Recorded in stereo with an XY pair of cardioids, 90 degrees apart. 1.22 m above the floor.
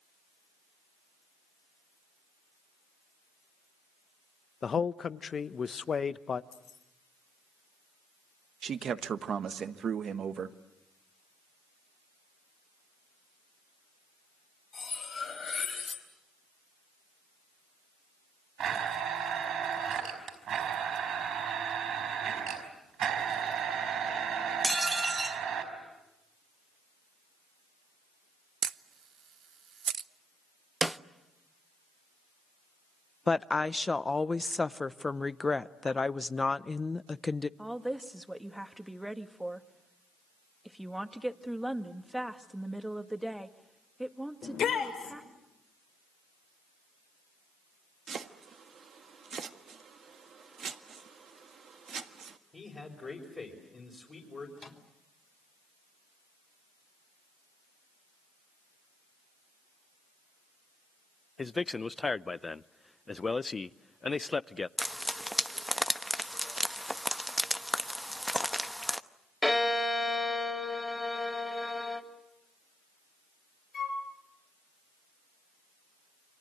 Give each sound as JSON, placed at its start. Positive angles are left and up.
{"t": 4.6, "sound": "a man speaking", "azimuth_deg": 45, "distance_m": 0.9}
{"t": 6.5, "sound": "keys jangling", "azimuth_deg": 70, "distance_m": 4.0}
{"t": 8.6, "sound": "a man speaking", "azimuth_deg": -60, "distance_m": 1.3}
{"t": 14.7, "sound": "cutlery clinking", "azimuth_deg": 55, "distance_m": 4.0}
{"t": 18.6, "sound": "a blender", "azimuth_deg": -70, "distance_m": 4.5}
{"t": 24.6, "sound": "dishes clattering", "azimuth_deg": -30, "distance_m": 1.3}
{"t": 28.6, "sound": "a camera shutter", "azimuth_deg": -60, "distance_m": 0.6}
{"t": 30.8, "sound": "a snare drum", "azimuth_deg": -35, "distance_m": 0.6}
{"t": 33.3, "sound": "a woman speaking", "azimuth_deg": 25, "distance_m": 0.7}
{"t": 37.6, "sound": "a woman speaking", "azimuth_deg": -10, "distance_m": 1.7}
{"t": 44.4, "sound": "a shout", "azimuth_deg": 70, "distance_m": 5.5}
{"t": 48.1, "sound": "chopping", "azimuth_deg": -60, "distance_m": 1.5}
{"t": 52.5, "sound": "a man speaking", "azimuth_deg": 40, "distance_m": 5.0}
{"t": 54.6, "sound": "a microwave", "azimuth_deg": 30, "distance_m": 4.0}
{"t": 61.4, "sound": "a man speaking", "azimuth_deg": 30, "distance_m": 0.6}
{"t": 64.8, "sound": "frying", "azimuth_deg": 5, "distance_m": 0.9}
{"t": 69.4, "sound": "a violin", "azimuth_deg": 15, "distance_m": 3.5}
{"t": 73.7, "sound": "a flute", "azimuth_deg": 50, "distance_m": 7.0}